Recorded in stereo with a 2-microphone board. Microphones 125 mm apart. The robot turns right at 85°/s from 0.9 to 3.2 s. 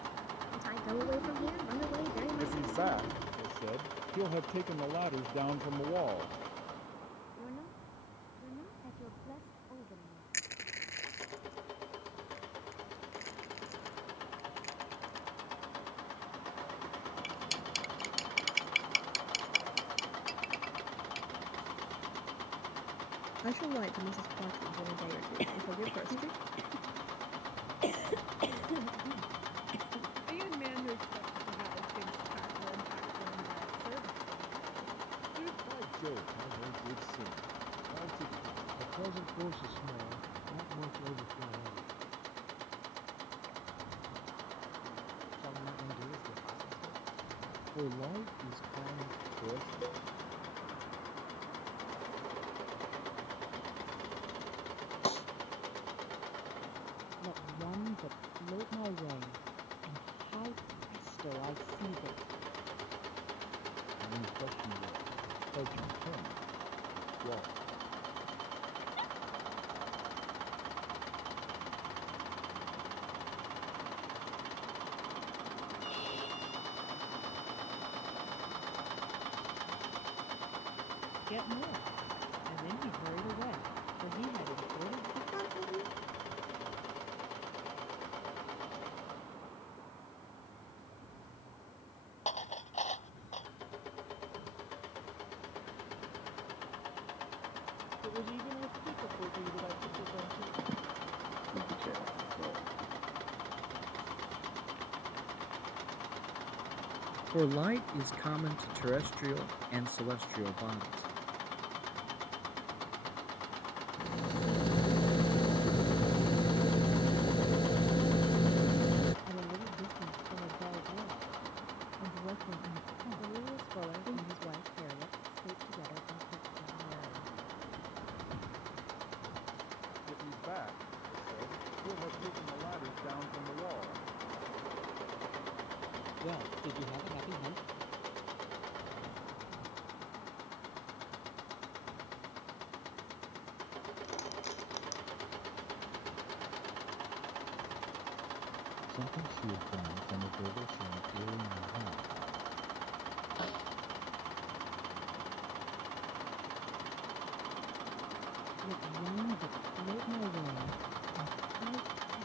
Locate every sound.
0.5 s a woman speaking: 25° right (ahead or behind); by 3.1 s 25° left (ahead or behind)
2.4 s a man speaking: 175° left; by 6.3 s 115° right
7.4 s a woman speaking: 10° left (ahead or behind)
10.3 s crushing: 20° left (ahead or behind)
17.2 s cutlery clinking: centre (ahead or behind)
23.4 s a woman speaking: 25° left (ahead or behind)
25.4 s a cough: 75° left (ahead or behind)
30.3 s a woman speaking: 10° right (ahead or behind)
35.7 s a man speaking: 25° left (ahead or behind)
38.8 s a man speaking: 60° right (ahead or behind)
45.4 s a man speaking: 30° left (ahead or behind)
47.8 s a man speaking: 40° right (ahead or behind)
49.8 s a cowbell: 15° left (ahead or behind)
55.0 s a snare drum: 55° left (ahead or behind)
57.2 s a woman speaking: 55° left (ahead or behind)
64.0 s a man speaking: 65° left (ahead or behind)
68.8 s a giggle: 65° left (ahead or behind)
75.8 s a violin: 70° left (ahead or behind)
81.3 s a woman speaking: 80° left
85.3 s a child speaking: 25° left (ahead or behind)
92.3 s dishes clattering: 70° left (ahead or behind)
98.0 s a woman speaking: 10° right (ahead or behind)
100.6 s a squeak: 10° right (ahead or behind)
107.3 s a man speaking: 15° right (ahead or behind)
114.0 s a rattle: 40° left (ahead or behind)
119.2 s a woman speaking: 25° right (ahead or behind)
123.2 s a woman speaking: 25° left (ahead or behind)
130.1 s a man speaking: 20° left (ahead or behind)
136.2 s a man speaking: 50° left (ahead or behind)
144.0 s crushing: 65° left (ahead or behind)
148.9 s a man speaking: 35° right (ahead or behind)
153.4 s a snare drum: 40° left (ahead or behind)
158.6 s a woman speaking: 25° right (ahead or behind)